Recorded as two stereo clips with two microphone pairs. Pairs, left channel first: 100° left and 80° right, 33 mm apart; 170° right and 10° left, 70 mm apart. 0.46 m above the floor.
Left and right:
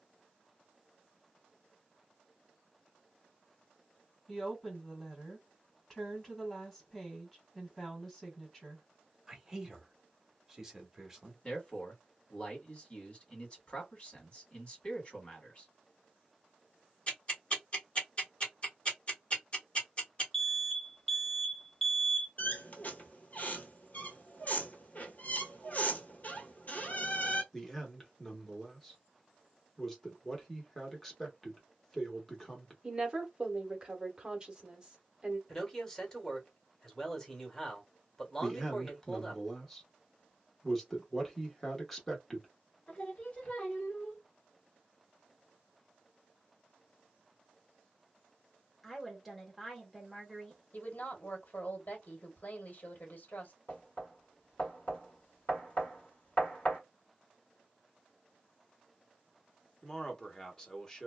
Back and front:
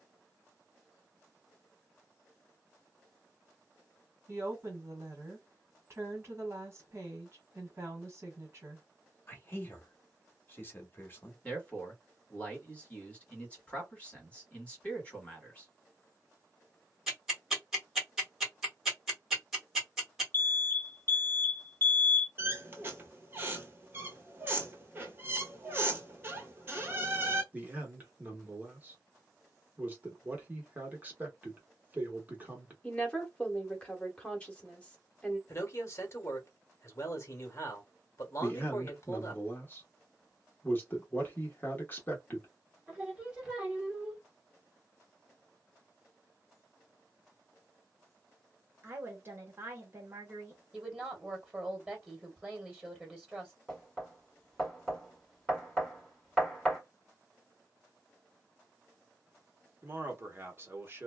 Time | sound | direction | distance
4.3 | a woman speaking | 25° left | 1.6 m
9.3 | a man speaking | 145° right | 1.0 m
11.4 | a man speaking | 130° left | 1.5 m
17.1 | ticking | 90° left | 1.5 m
20.3 | an alarm | straight behind | 0.7 m
22.4 | a squeak | 65° left | 0.9 m
27.5 | a man speaking | 30° left | 1.1 m
32.8 | a woman speaking | 110° right | 1.0 m
35.5 | a man speaking | 170° left | 1.2 m
38.4 | a man speaking | straight behind | 1.0 m
42.9 | singing | 75° left | 1.2 m
48.8 | a woman speaking | 5° left | 1.0 m
50.7 | a woman speaking | 95° left | 1.5 m
53.7 | knocking | 110° left | 1.6 m
59.8 | a man speaking | 40° left | 0.9 m